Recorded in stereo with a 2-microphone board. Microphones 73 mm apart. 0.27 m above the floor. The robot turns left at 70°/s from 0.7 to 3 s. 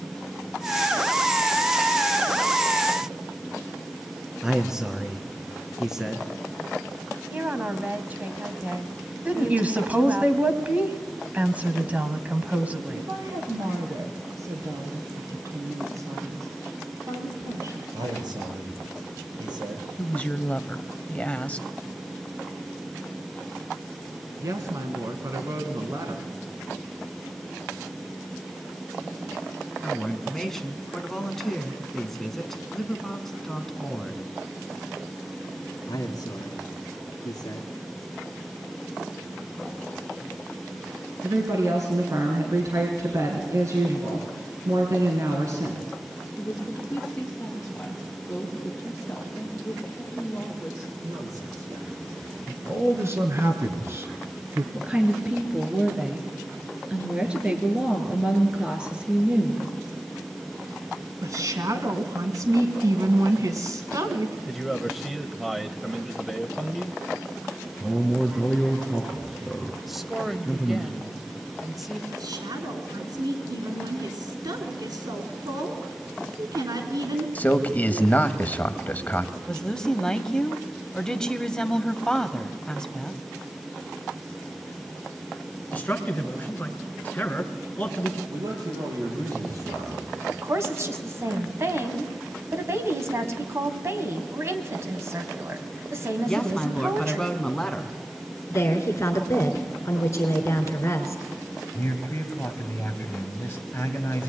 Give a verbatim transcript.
I am sorry, he said. Here on our red Traco day, didn't you suppose they would be? Answered Adela composedly. If I had my way, said Darwin, with cool silence. I am sorry, he said. Who's your lover? He asked. Yes, my lord, but I wrote him a letter. For more information or to volunteer, please visit LibriVox dot org. I am sorry, he said. Everybody else in the firm had retired to bed as usual, more than an hour since. He was completely satisfied, both with himself and with Captain Lawless. Nonsense. All this unhappiness. What kind of people were they? And where did they belong among the classes he knew? The shadow hunts me even when his stomach. Did you ever see the tide come into the Bay of Fungi? No more jolly old couples, though. Scoring again. And see, the shadow hunts me even when his stomach is so full. He cannot even. Silk is not as soft as cotton. Was Lucy like you? Or did she resemble her father? asked Beth. Destructive emotions like terror ought to be. Let's see what we are losing this time. Of course, it's just the same thing. But a baby is meant to be called babe or infant in the circular, the same as yes, it is in poetry. Yes, my lord, but I wrote him a letter. There he found a bed on which he lay down to rest. Near three o'clock in the afternoon, this agonizing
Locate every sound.
4.4 s a man speaking: 5° right (ahead or behind), 4.5 m
7.3 s a woman speaking: 25° right (ahead or behind), 1.8 m
9.2 s a woman speaking: 20° right (ahead or behind), 1.8 m
12.9 s a woman speaking: 45° right (ahead or behind), 5.5 m
17.9 s a man speaking: 80° right, 6 m
20.0 s a woman speaking: 20° left (ahead or behind), 1.0 m
24.4 s a woman speaking: 60° right (ahead or behind), 2.5 m
29.8 s a woman speaking: 5° left (ahead or behind), 2.5 m
35.9 s a man speaking: 55° left (ahead or behind), 2.5 m
41.2 s a woman speaking: 50° right (ahead or behind), 3.5 m
46.4 s a woman speaking: 15° left (ahead or behind), 4.5 m
51.0 s a man speaking: 55° right (ahead or behind), 7 m
52.5 s a man speaking: 40° right (ahead or behind), 3 m
54.7 s a woman speaking: 15° right (ahead or behind), 4 m
61.2 s a woman speaking: 55° right (ahead or behind), 3 m
64.4 s a man speaking: centre (ahead or behind), 0.9 m
67.8 s a man speaking: 5° right (ahead or behind), 4.5 m
69.8 s a woman speaking: 5° right (ahead or behind), 1.5 m
72.1 s a woman speaking: 70° right (ahead or behind), 3.5 m
77.3 s a man speaking: 25° left (ahead or behind), 1.3 m
79.5 s a woman speaking: 10° left (ahead or behind), 1.4 m
85.7 s a man speaking: 25° left (ahead or behind), 3 m
88.3 s a man speaking: 55° right (ahead or behind), 8 m
90.3 s a woman speaking: 40° right (ahead or behind), 2.5 m
96.3 s a woman speaking: 15° left (ahead or behind), 2.5 m
98.5 s a woman speaking: 45° left (ahead or behind), 3 m
101.7 s a man speaking: 35° left (ahead or behind), 1.7 m